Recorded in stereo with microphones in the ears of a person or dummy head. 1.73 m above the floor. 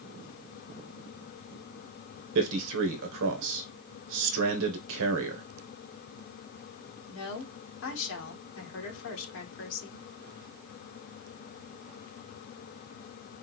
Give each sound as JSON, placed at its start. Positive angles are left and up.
{"t": 2.4, "sound": "a man speaking", "side_deg": -80, "distance_m": 1.0}
{"t": 7.1, "sound": "a woman speaking", "side_deg": 70, "distance_m": 1.7}